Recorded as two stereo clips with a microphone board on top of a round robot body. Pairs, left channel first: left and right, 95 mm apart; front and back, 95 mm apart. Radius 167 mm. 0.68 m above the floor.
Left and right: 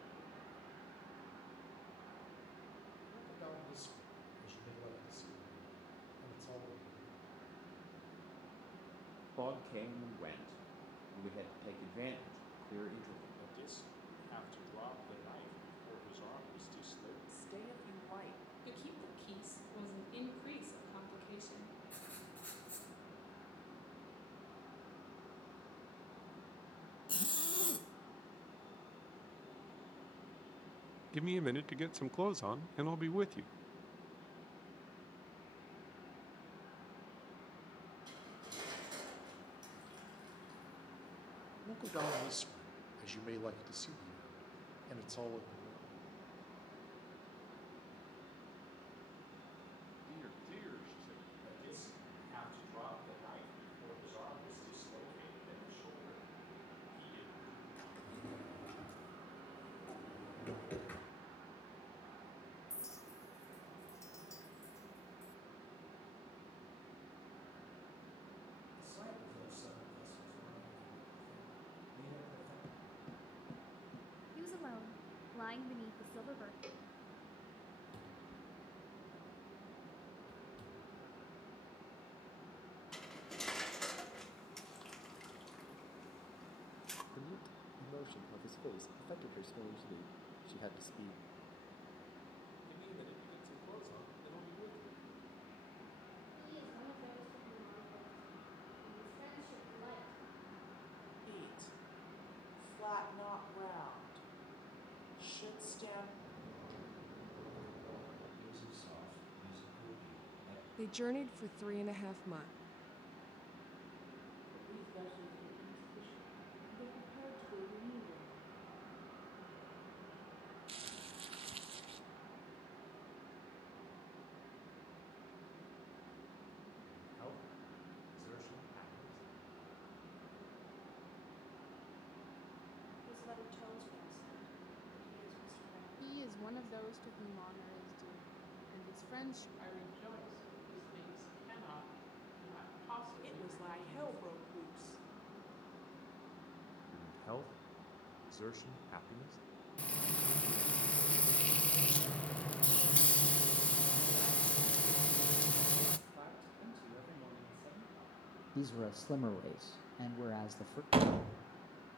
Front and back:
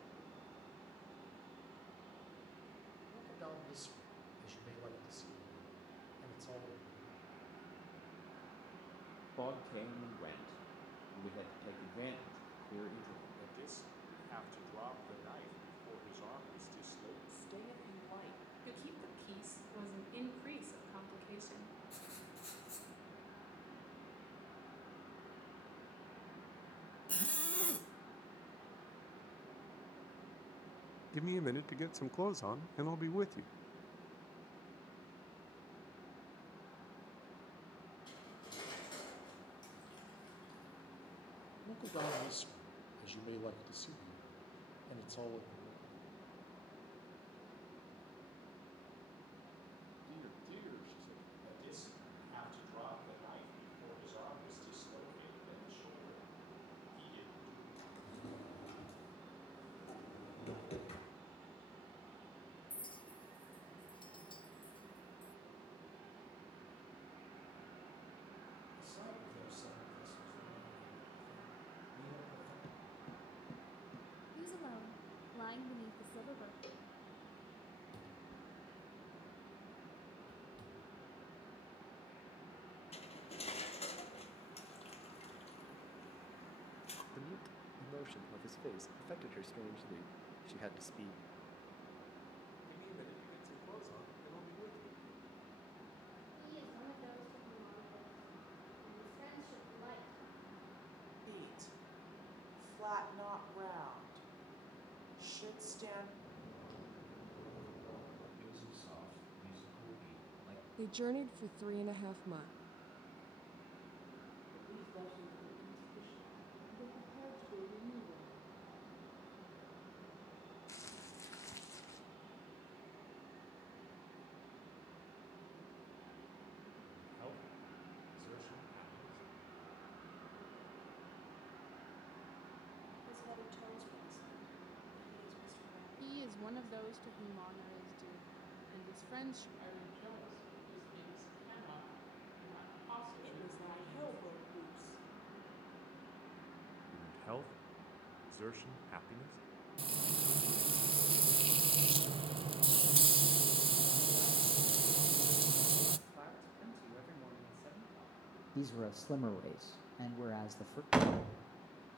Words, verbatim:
Look it down this way, as you may like to see it, and it's all over. Fog came and went, and we had to take advantage of clear interval. Odysseus would have to drop the knife before his arm was dislocated. Stay if you like. To keep the peace was an increase of complication. Give me a minute to get some clothes on, and I'll be with you. We'll go down this way, as you may like to see, and it's all over the world. Dear, dear, she said. Odysseus would have to drop the knife before his arm was dislocated in the shoulder. Who's alone, lying beneath the silver birch? The mute emotion of his face affected her strangely. She had to speak. Give me a minute to get some clothes on, and I'll be with you. He is one of those to whom our work and his friendship like. Eat. Flat, not round. Should stand. They journeyed for three and a half months. These vessels were insufficient. They prepared to go to New York. He is one of those to whom honor is due, and his friends should I rejoice. These things cannot, cannot possibly. It was thy hell broke loose. And health, exertion, happiness. Five to come to every morning at seven o'clock. These were a slimmer race, and whereas the first.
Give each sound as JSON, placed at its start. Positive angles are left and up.
{"t": 3.1, "sound": "a man speaking", "azimuth_deg": 90, "distance_m": 4.0}
{"t": 9.4, "sound": "a man speaking", "azimuth_deg": -40, "distance_m": 1.5}
{"t": 13.4, "sound": "a man speaking", "azimuth_deg": 115, "distance_m": 2.5}
{"t": 17.3, "sound": "a woman speaking", "azimuth_deg": 25, "distance_m": 3.0}
{"t": 18.6, "sound": "a woman speaking", "azimuth_deg": 115, "distance_m": 4.0}
{"t": 21.9, "sound": "writing", "azimuth_deg": 15, "distance_m": 6.0}
{"t": 27.1, "sound": "a zipper", "azimuth_deg": 75, "distance_m": 1.4}
{"t": 31.1, "sound": "a man speaking", "azimuth_deg": -15, "distance_m": 0.5}
{"t": 38.1, "sound": "cutlery clinking", "azimuth_deg": -45, "distance_m": 3.5}
{"t": 41.6, "sound": "a man speaking", "azimuth_deg": 5, "distance_m": 1.5}
{"t": 50.1, "sound": "a man speaking", "azimuth_deg": -170, "distance_m": 1.4}
{"t": 51.4, "sound": "a man speaking", "azimuth_deg": -160, "distance_m": 8.5}
{"t": 57.8, "sound": "a drawer", "azimuth_deg": 20, "distance_m": 4.5}
{"t": 62.7, "sound": "a clink", "azimuth_deg": 30, "distance_m": 0.9}
{"t": 68.8, "sound": "a man speaking", "azimuth_deg": -155, "distance_m": 7.0}
{"t": 72.6, "sound": "footsteps", "azimuth_deg": -20, "distance_m": 1.1}
{"t": 74.3, "sound": "a woman speaking", "azimuth_deg": 15, "distance_m": 1.2}
{"t": 76.6, "sound": "a cowbell", "azimuth_deg": -15, "distance_m": 1.9}
{"t": 77.9, "sound": "a cupboard door", "azimuth_deg": -130, "distance_m": 0.8}
{"t": 82.9, "sound": "cutlery clinking", "azimuth_deg": 5, "distance_m": 1.3}
{"t": 87.1, "sound": "a man speaking", "azimuth_deg": 85, "distance_m": 1.2}
{"t": 92.7, "sound": "a man speaking", "azimuth_deg": 60, "distance_m": 3.5}
{"t": 96.4, "sound": "a woman speaking", "azimuth_deg": -125, "distance_m": 4.0}
{"t": 101.3, "sound": "a woman speaking", "azimuth_deg": 130, "distance_m": 3.0}
{"t": 106.2, "sound": "snoring", "azimuth_deg": -45, "distance_m": 4.5}
{"t": 108.4, "sound": "a man speaking", "azimuth_deg": -105, "distance_m": 8.5}
{"t": 110.8, "sound": "a woman speaking", "azimuth_deg": -175, "distance_m": 0.6}
{"t": 114.5, "sound": "a woman speaking", "azimuth_deg": -125, "distance_m": 3.0}
{"t": 120.7, "sound": "crumpling", "azimuth_deg": -65, "distance_m": 0.6}
{"t": 126.8, "sound": "a man speaking", "azimuth_deg": 145, "distance_m": 4.0}
{"t": 133.1, "sound": "a woman speaking", "azimuth_deg": 170, "distance_m": 5.0}
{"t": 136.0, "sound": "a woman speaking", "azimuth_deg": 135, "distance_m": 0.7}
{"t": 139.6, "sound": "a woman speaking", "azimuth_deg": 175, "distance_m": 7.0}
{"t": 143.2, "sound": "a woman speaking", "azimuth_deg": 5, "distance_m": 3.5}
{"t": 146.9, "sound": "a man speaking", "azimuth_deg": 120, "distance_m": 1.0}
{"t": 149.8, "sound": "frying", "azimuth_deg": 165, "distance_m": 0.7}
{"t": 156.1, "sound": "a man speaking", "azimuth_deg": -115, "distance_m": 2.0}
{"t": 158.6, "sound": "a man speaking", "azimuth_deg": 50, "distance_m": 0.8}
{"t": 160.9, "sound": "a door slam", "azimuth_deg": -100, "distance_m": 1.5}